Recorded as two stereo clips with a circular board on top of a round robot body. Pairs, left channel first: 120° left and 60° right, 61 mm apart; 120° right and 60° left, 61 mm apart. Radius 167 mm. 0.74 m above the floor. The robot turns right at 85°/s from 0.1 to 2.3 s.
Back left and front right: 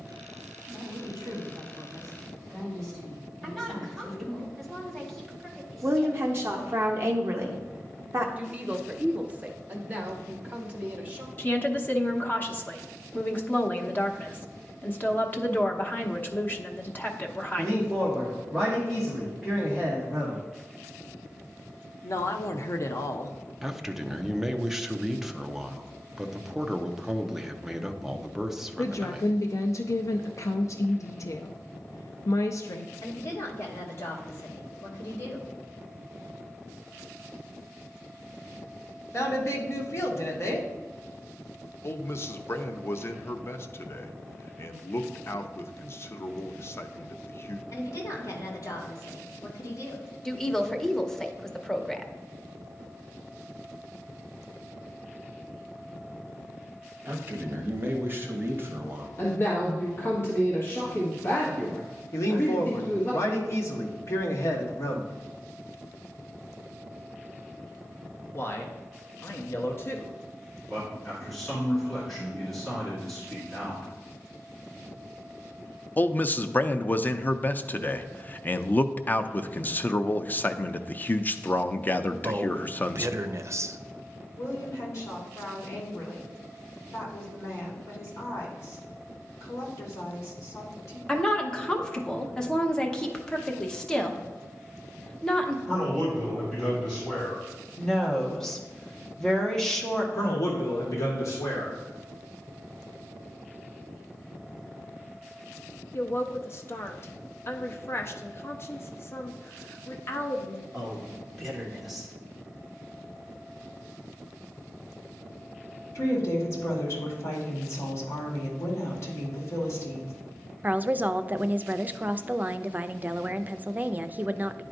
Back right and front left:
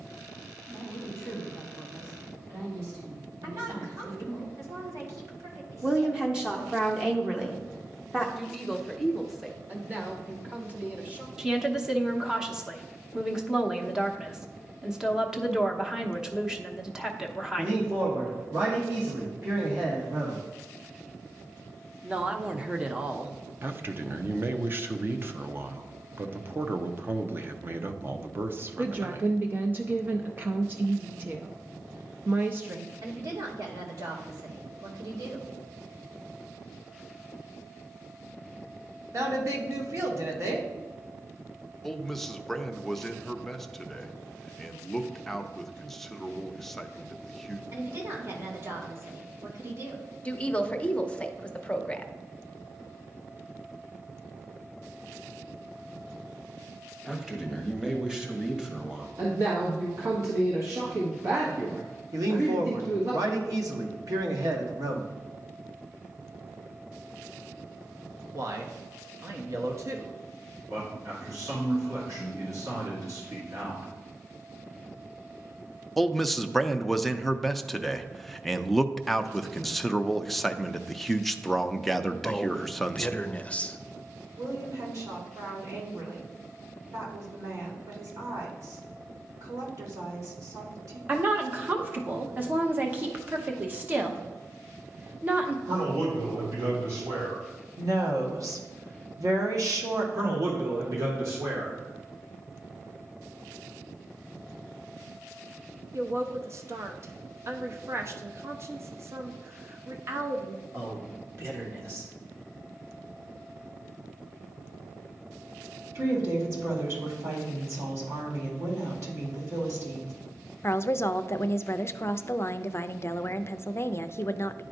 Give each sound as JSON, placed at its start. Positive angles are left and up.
{"t": 0.7, "sound": "a woman speaking", "azimuth_deg": -95, "distance_m": 2.5}
{"t": 3.4, "sound": "a woman speaking", "azimuth_deg": 35, "distance_m": 2.0}
{"t": 5.8, "sound": "a woman speaking", "azimuth_deg": -15, "distance_m": 0.8}
{"t": 8.4, "sound": "a woman speaking", "azimuth_deg": -30, "distance_m": 0.8}
{"t": 9.7, "sound": "a man speaking", "azimuth_deg": 0, "distance_m": 1.7}
{"t": 11.4, "sound": "a woman speaking", "azimuth_deg": 130, "distance_m": 1.1}
{"t": 17.6, "sound": "a man speaking", "azimuth_deg": 30, "distance_m": 1.8}
{"t": 22.0, "sound": "a man speaking", "azimuth_deg": 130, "distance_m": 0.9}
{"t": 23.6, "sound": "a man speaking", "azimuth_deg": 20, "distance_m": 0.8}
{"t": 28.8, "sound": "a woman speaking", "azimuth_deg": 115, "distance_m": 0.6}
{"t": 33.0, "sound": "a woman speaking", "azimuth_deg": 80, "distance_m": 2.0}
{"t": 39.1, "sound": "a woman speaking", "azimuth_deg": 85, "distance_m": 1.7}
{"t": 41.8, "sound": "a man speaking", "azimuth_deg": 155, "distance_m": 0.8}
{"t": 47.7, "sound": "a woman speaking", "azimuth_deg": 100, "distance_m": 2.5}
{"t": 50.2, "sound": "a woman speaking", "azimuth_deg": -165, "distance_m": 0.9}
{"t": 57.0, "sound": "a man speaking", "azimuth_deg": -20, "distance_m": 1.5}
{"t": 59.2, "sound": "a man speaking", "azimuth_deg": 80, "distance_m": 1.5}
{"t": 62.1, "sound": "a man speaking", "azimuth_deg": 80, "distance_m": 1.4}
{"t": 68.3, "sound": "a man speaking", "azimuth_deg": 80, "distance_m": 1.1}
{"t": 70.7, "sound": "a man speaking", "azimuth_deg": 35, "distance_m": 3.0}
{"t": 76.0, "sound": "a man speaking", "azimuth_deg": 155, "distance_m": 0.6}
{"t": 82.2, "sound": "a man speaking", "azimuth_deg": -55, "distance_m": 0.7}
{"t": 84.4, "sound": "a woman speaking", "azimuth_deg": 80, "distance_m": 3.0}
{"t": 91.1, "sound": "a woman speaking", "azimuth_deg": 55, "distance_m": 1.0}
{"t": 95.7, "sound": "a man speaking", "azimuth_deg": 40, "distance_m": 2.5}
{"t": 97.8, "sound": "a woman speaking", "azimuth_deg": 35, "distance_m": 1.5}
{"t": 100.1, "sound": "a man speaking", "azimuth_deg": 95, "distance_m": 1.5}
{"t": 105.9, "sound": "a woman speaking", "azimuth_deg": 90, "distance_m": 0.9}
{"t": 110.7, "sound": "a man speaking", "azimuth_deg": 25, "distance_m": 2.5}
{"t": 116.0, "sound": "a woman speaking", "azimuth_deg": 85, "distance_m": 2.5}
{"t": 120.6, "sound": "a woman speaking", "azimuth_deg": -105, "distance_m": 0.5}